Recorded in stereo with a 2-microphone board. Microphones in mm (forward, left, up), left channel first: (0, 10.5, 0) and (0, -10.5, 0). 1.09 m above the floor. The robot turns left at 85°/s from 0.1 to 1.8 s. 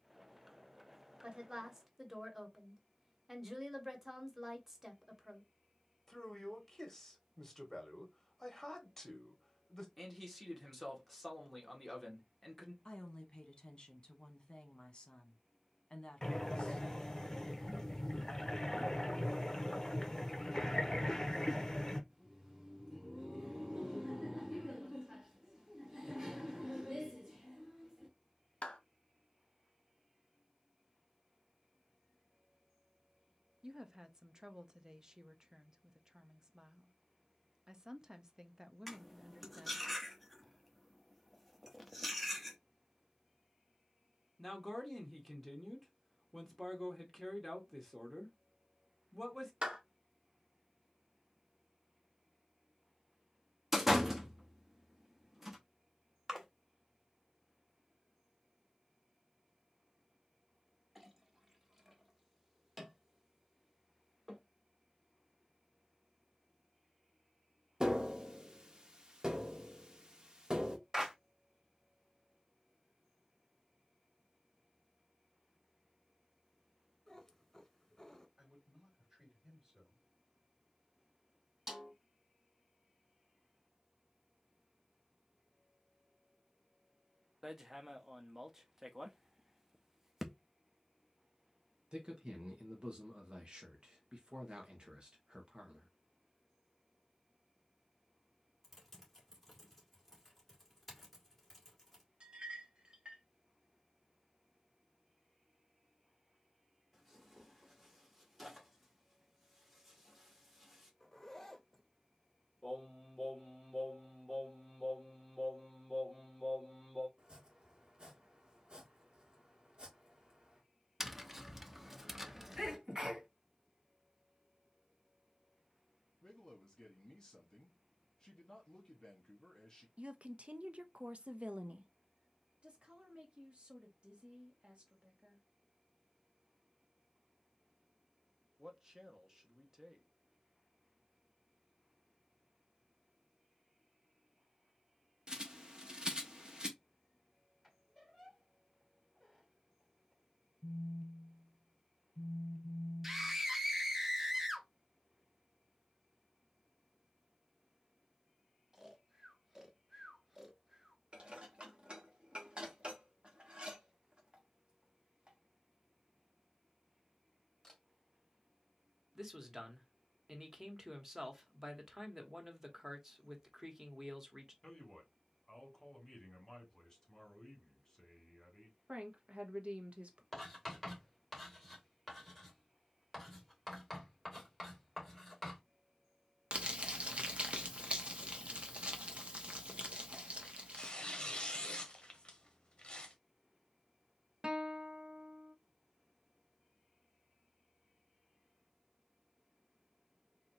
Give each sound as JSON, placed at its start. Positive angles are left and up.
{"t": 1.2, "sound": "a woman speaking", "azimuth_deg": -120, "distance_m": 1.2}
{"t": 6.1, "sound": "a man speaking", "side_deg": 10, "distance_m": 1.1}
{"t": 10.0, "sound": "a man speaking", "side_deg": 0, "distance_m": 1.7}
{"t": 12.8, "sound": "a woman speaking", "side_deg": 40, "distance_m": 1.1}
{"t": 16.2, "sound": "breathing", "side_deg": 25, "distance_m": 0.7}
{"t": 22.1, "sound": "laughter", "side_deg": -30, "distance_m": 2.5}
{"t": 28.6, "sound": "a clap", "side_deg": 65, "distance_m": 0.7}
{"t": 33.6, "sound": "a woman speaking", "side_deg": -35, "distance_m": 0.6}
{"t": 38.9, "sound": "cutlery clinking", "side_deg": -5, "distance_m": 0.8}
{"t": 44.4, "sound": "a man speaking", "side_deg": 0, "distance_m": 1.0}
{"t": 49.6, "sound": "a clap", "side_deg": -60, "distance_m": 1.7}
{"t": 53.7, "sound": "a door slam", "side_deg": -15, "distance_m": 1.0}
{"t": 56.3, "sound": "a splash", "side_deg": -20, "distance_m": 1.1}
{"t": 61.0, "sound": "a clink", "side_deg": -10, "distance_m": 1.1}
{"t": 67.8, "sound": "tapping", "side_deg": -35, "distance_m": 0.8}
{"t": 70.9, "sound": "a clap", "side_deg": -20, "distance_m": 1.9}
{"t": 77.1, "sound": "a cat meowing", "side_deg": 20, "distance_m": 1.0}
{"t": 78.4, "sound": "a man speaking", "side_deg": -25, "distance_m": 2.5}
{"t": 81.7, "sound": "a snare drum", "side_deg": -20, "distance_m": 3.0}
{"t": 87.4, "sound": "hammering", "side_deg": -20, "distance_m": 0.7}
{"t": 91.9, "sound": "a man speaking", "side_deg": -50, "distance_m": 1.1}
{"t": 98.6, "sound": "typing on a keyboard", "side_deg": 0, "distance_m": 2.0}
{"t": 102.2, "sound": "a clink", "side_deg": -50, "distance_m": 1.4}
{"t": 106.9, "sound": "tearing paper", "side_deg": -5, "distance_m": 2.0}
{"t": 111.0, "sound": "a zipper", "side_deg": 15, "distance_m": 0.8}
{"t": 112.6, "sound": "singing", "side_deg": 0, "distance_m": 1.9}
{"t": 117.2, "sound": "chopping", "side_deg": -50, "distance_m": 1.6}
{"t": 121.0, "sound": "tapping", "side_deg": -10, "distance_m": 0.6}
{"t": 122.6, "sound": "a sneeze", "side_deg": -30, "distance_m": 2.5}
{"t": 126.2, "sound": "a man speaking", "side_deg": 30, "distance_m": 1.5}
{"t": 130.0, "sound": "a woman speaking", "side_deg": -70, "distance_m": 0.6}
{"t": 132.6, "sound": "a woman speaking", "side_deg": -60, "distance_m": 1.4}
{"t": 138.6, "sound": "a man speaking", "side_deg": -25, "distance_m": 1.0}
{"t": 145.3, "sound": "a bird", "side_deg": -40, "distance_m": 0.9}
{"t": 147.6, "sound": "a squeak", "side_deg": 5, "distance_m": 2.0}
{"t": 150.6, "sound": "a phone buzzing", "side_deg": 25, "distance_m": 0.6}
{"t": 153.0, "sound": "a scream", "side_deg": -20, "distance_m": 0.6}
{"t": 158.7, "sound": "snoring", "side_deg": -15, "distance_m": 0.9}
{"t": 161.1, "sound": "dishes clattering", "side_deg": -55, "distance_m": 1.3}
{"t": 167.6, "sound": "a camera shutter", "side_deg": 20, "distance_m": 1.8}
{"t": 169.2, "sound": "a man speaking", "side_deg": -20, "distance_m": 1.1}
{"t": 174.6, "sound": "a man speaking", "side_deg": 20, "distance_m": 2.5}
{"t": 178.9, "sound": "a woman speaking", "side_deg": -65, "distance_m": 1.0}
{"t": 180.3, "sound": "writing", "side_deg": 0, "distance_m": 2.0}
{"t": 186.5, "sound": "crumpling", "side_deg": -65, "distance_m": 0.9}
{"t": 190.4, "sound": "tearing paper", "side_deg": 40, "distance_m": 0.8}
{"t": 194.4, "sound": "a guitar", "side_deg": -45, "distance_m": 0.5}